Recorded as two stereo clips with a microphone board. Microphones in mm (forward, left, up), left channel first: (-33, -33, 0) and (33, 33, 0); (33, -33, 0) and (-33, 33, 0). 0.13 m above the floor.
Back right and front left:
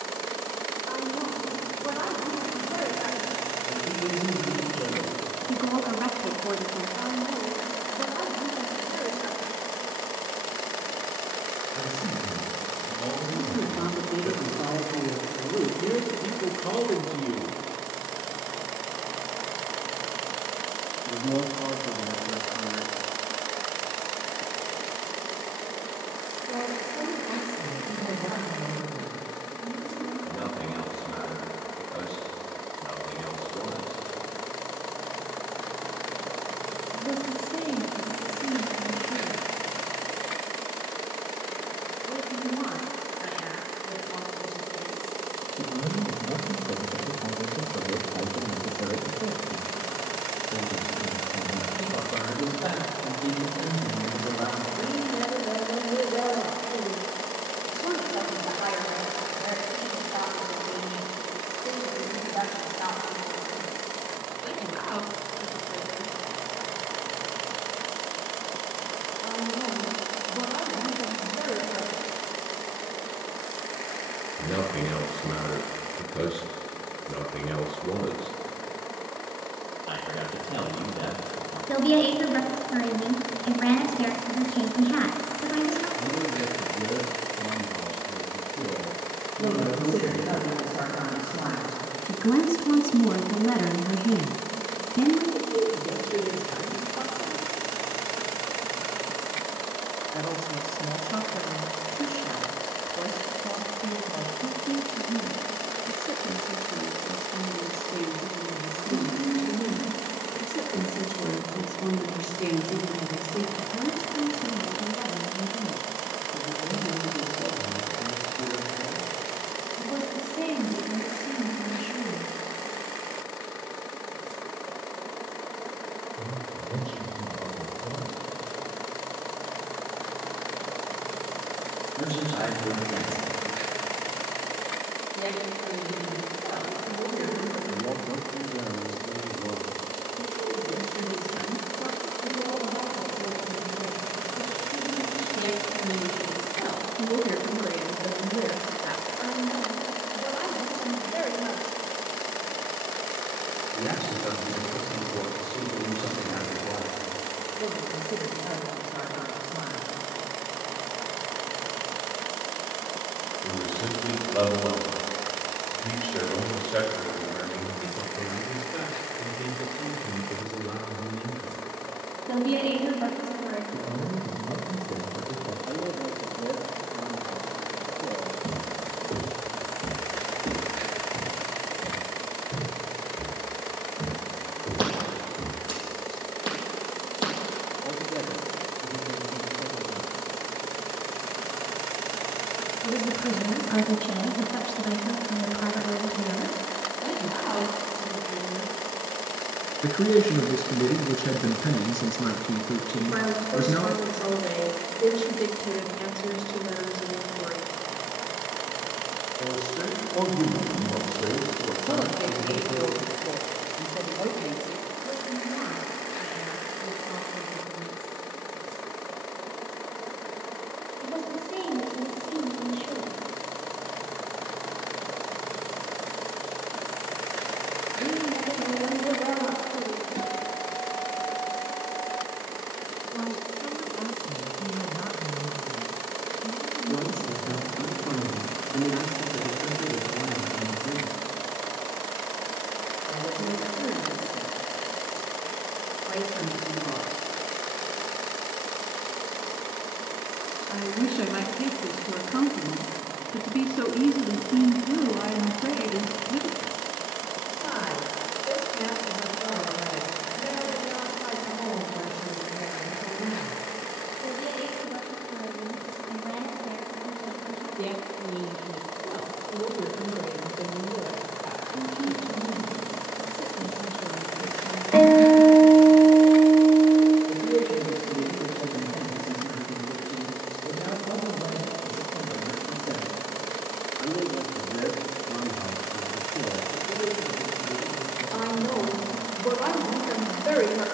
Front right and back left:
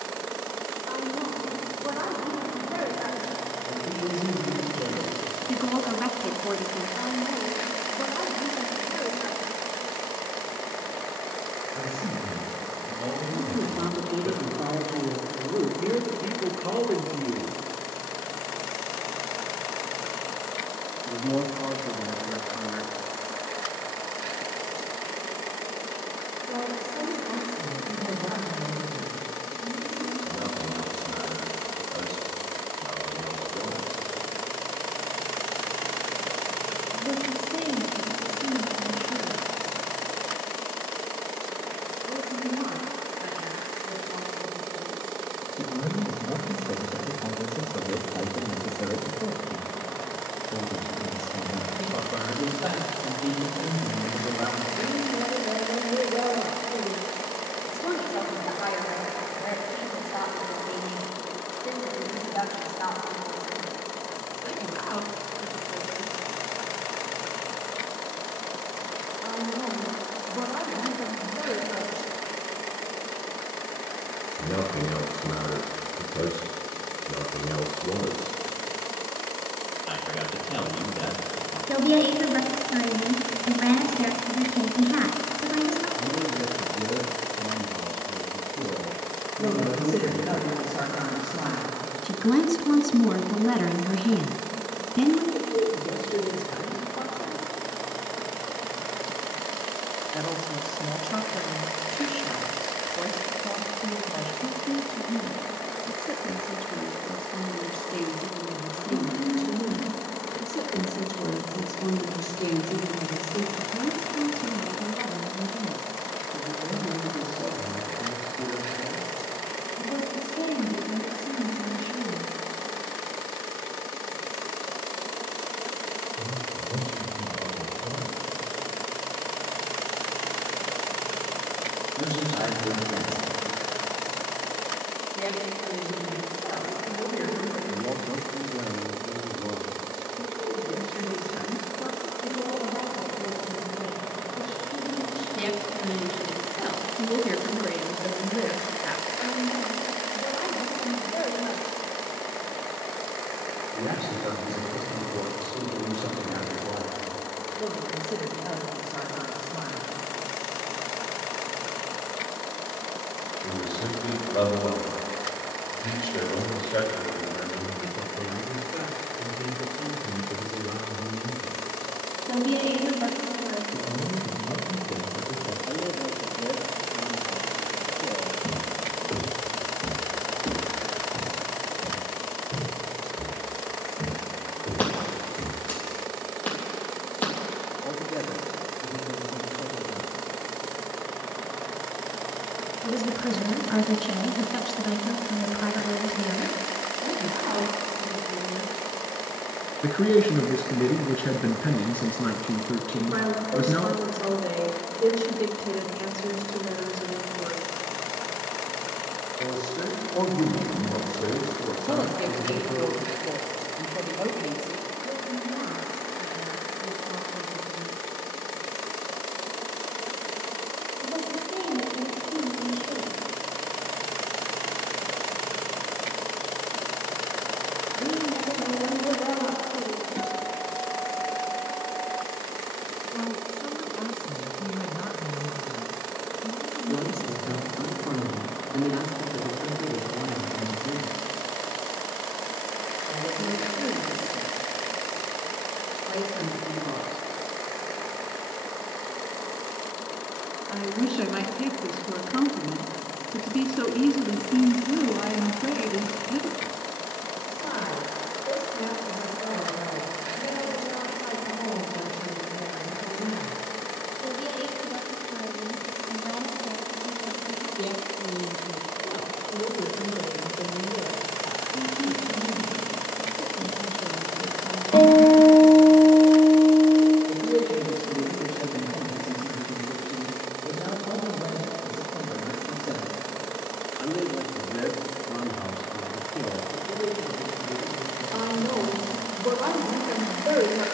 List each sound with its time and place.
0.9 s a woman speaking: 100° left, 7 m; by 3.4 s 90° left, 7 m
3.7 s a man speaking: 120° left, 6 m
5.5 s a woman speaking: 35° left, 1.1 m
7.0 s a woman speaking: 15° left, 4 m
11.8 s a man speaking: 140° left, 1.7 m
13.3 s a man speaking: 110° left, 3 m
15.8 s a man speaking: 130° left, 1.4 m
21.1 s a man speaking: 40° left, 1.2 m
26.5 s a woman speaking: 95° left, 6.5 m
30.2 s a man speaking: 120° left, 5.5 m
36.9 s a woman speaking: 85° left, 2.5 m
42.0 s a woman speaking: 135° left, 6 m
45.6 s a man speaking: 40° left, 2.5 m
51.8 s a man speaking: 80° left, 4.5 m
54.8 s a woman speaking: 135° left, 2 m
57.6 s a woman speaking: 10° left, 6.5 m
64.4 s a woman speaking: 35° right, 1.7 m
69.2 s a woman speaking: 70° left, 4 m
74.4 s a man speaking: 35° right, 1.3 m
79.9 s a man speaking: 45° left, 2.5 m
81.7 s a woman speaking: 165° left, 1.4 m
86.0 s a man speaking: 145° left, 3 m
89.4 s a man speaking: 65° left, 4 m
92.0 s a woman speaking: 135° right, 1.1 m
95.3 s a man speaking: 20° right, 3.5 m
100.1 s a woman speaking: 55° left, 1.4 m
104.4 s a woman speaking: 25° left, 1.5 m
108.9 s a woman speaking: 20° right, 2 m
113.5 s a woman speaking: 75° right, 1.7 m
116.3 s a man speaking: 65° left, 2.5 m
119.8 s a woman speaking: 40° right, 3 m
126.2 s a man speaking: 120° left, 5 m
132.0 s a man speaking: 105° left, 6 m
135.2 s a woman speaking: 15° left, 6.5 m
137.7 s a man speaking: 95° left, 2.5 m
140.2 s a man speaking: 60° left, 2 m
142.2 s a woman speaking: 55° left, 6 m
145.3 s a woman speaking: 50° left, 1.8 m
149.2 s a woman speaking: 35° right, 2.5 m
153.7 s a man speaking: 115° left, 6 m
157.6 s a man speaking: 45° left, 3.5 m
163.4 s a man speaking: 20° right, 4.5 m
167.8 s a man speaking: 120° left, 2.5 m
172.3 s a woman speaking: 105° left, 3 m
173.7 s a man speaking: straight ahead, 3.5 m
175.7 s a man speaking: 10° left, 2.5 m
178.4 s footsteps: 30° left, 2 m; by 185.7 s 135° left, 4.5 m
184.8 s scissors: 25° left, 3.5 m
187.8 s a man speaking: 15° left, 4.5 m
192.8 s a woman speaking: 145° right, 1.1 m
197.0 s a woman speaking: 135° left, 6 m
199.8 s a man speaking: 100° right, 1.2 m
202.9 s a woman speaking: 120° left, 2 m
209.4 s a man speaking: straight ahead, 4 m
211.8 s a woman speaking: 85° left, 2 m
215.0 s a woman speaking: 140° left, 6.5 m
221.0 s a woman speaking: 130° left, 3 m
228.0 s a woman speaking: 5° left, 3.5 m
230.2 s a guitar: 70° left, 1.2 m
233.1 s a woman speaking: 100° right, 1.1 m
236.9 s a man speaking: 110° left, 2.5 m
243.1 s a woman speaking: 70° left, 3.5 m
246.1 s a woman speaking: 140° left, 4.5 m
250.7 s a woman speaking: 80° left, 1.1 m
257.5 s a woman speaking: 30° right, 3 m
264.2 s a woman speaking: 50° left, 4 m
267.8 s a woman speaking: 25° right, 3 m
271.7 s a woman speaking: 30° left, 4.5 m
274.9 s a guitar: 30° right, 2.5 m
277.3 s a man speaking: 70° left, 4 m
284.0 s a man speaking: 50° left, 1.6 m
286.7 s a man speaking: 105° left, 4 m
288.3 s a woman speaking: 130° left, 2 m